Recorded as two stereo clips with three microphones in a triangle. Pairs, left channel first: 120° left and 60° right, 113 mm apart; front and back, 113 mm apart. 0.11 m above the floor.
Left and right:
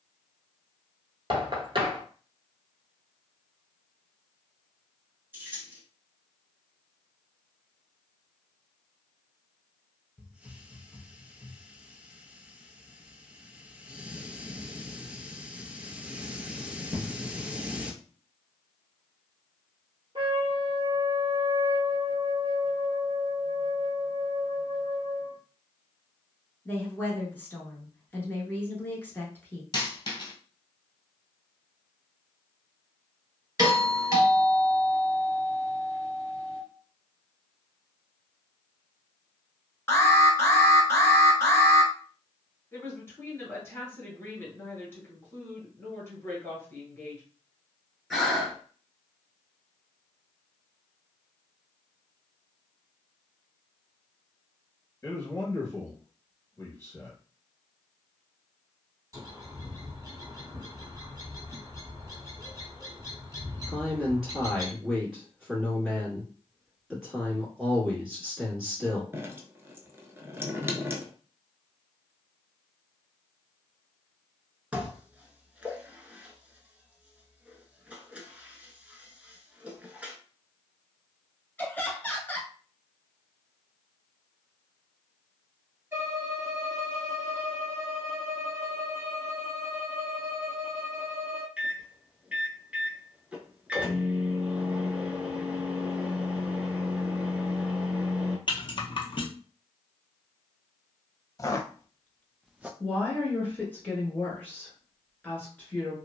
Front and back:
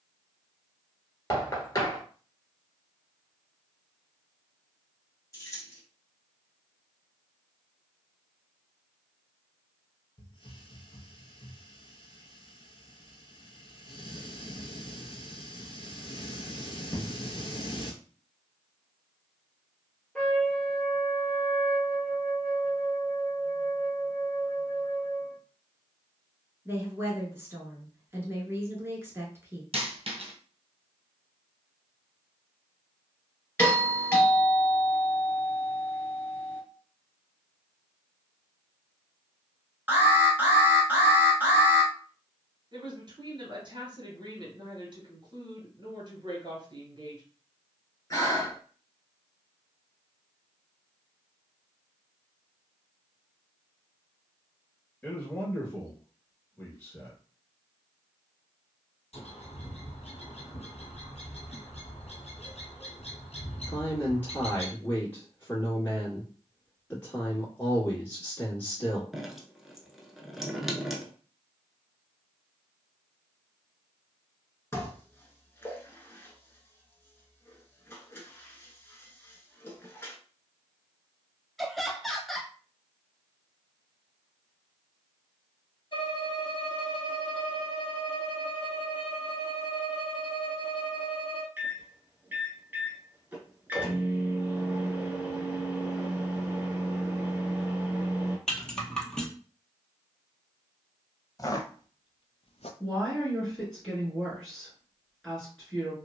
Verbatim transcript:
They have weathered the storm and may reasonably expect peace. There was between them a tacit agreement neither to conclude nor to break off the engagement. It is wonderful, Leaf said. Time and tide wait for no man, but time always stands still. Why are your fits getting worse? Asked Fyodor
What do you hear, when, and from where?
1.3 s knocking: 45° right, 1.1 m
5.3 s keys jangling: 10° right, 1.0 m
10.2 s a hiss: 15° left, 0.6 m
16.9 s an explosion: 25° right, 0.5 m
20.1 s a trumpet: 80° right, 0.7 m
26.6 s a woman speaking: 160° left, 1.1 m
29.7 s a dropped coin: 165° left, 1.4 m
33.6 s a doorbell: 50° right, 1.8 m
39.9 s an alarm: 140° left, 1.1 m
42.7 s a woman speaking: straight behind, 1.4 m
48.1 s breathing: 30° left, 1.1 m
55.0 s a man speaking: 75° left, 1.4 m
59.1 s a bird: straight ahead, 1.3 m
63.7 s a man speaking: 15° left, 1.3 m
69.1 s dripping: 95° right, 0.6 m
74.7 s dishes clattering: 5° right, 0.7 m
81.6 s laughter: 90° left, 1.1 m
85.9 s a violin: 5° left, 0.9 m
91.6 s a microwave: 130° right, 1.0 m
98.5 s a rattle: 80° left, 0.7 m
101.4 s footsteps: 60° left, 1.0 m; by 102.7 s 15° left, 0.5 m
102.8 s a woman speaking: 75° left, 1.6 m